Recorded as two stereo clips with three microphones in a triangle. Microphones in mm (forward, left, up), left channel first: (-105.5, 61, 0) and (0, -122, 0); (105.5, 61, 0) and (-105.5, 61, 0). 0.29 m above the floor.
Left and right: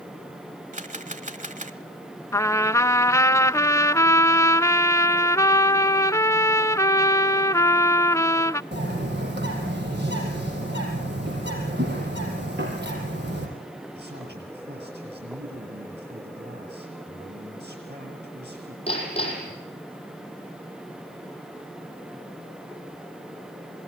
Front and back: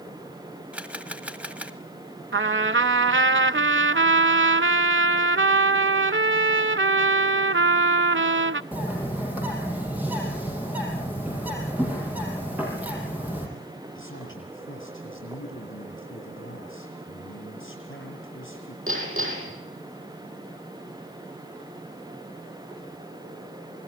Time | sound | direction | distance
0.7 | a camera shutter | 100° right | 1.4 m
2.3 | a trumpet | 165° right | 0.5 m
8.7 | a bird | 100° right | 6.5 m
13.9 | a man speaking | 20° right | 7 m
18.9 | hammering | 175° right | 7.5 m